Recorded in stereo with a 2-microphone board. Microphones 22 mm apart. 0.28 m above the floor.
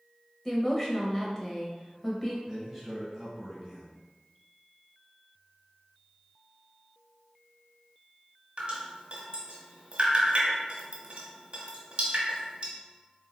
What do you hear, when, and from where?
0.5 s a woman speaking: 20° left (ahead or behind), 0.9 m
2.5 s a man speaking: 10° right (ahead or behind), 1.9 m
8.6 s dripping: 50° right (ahead or behind), 1.2 m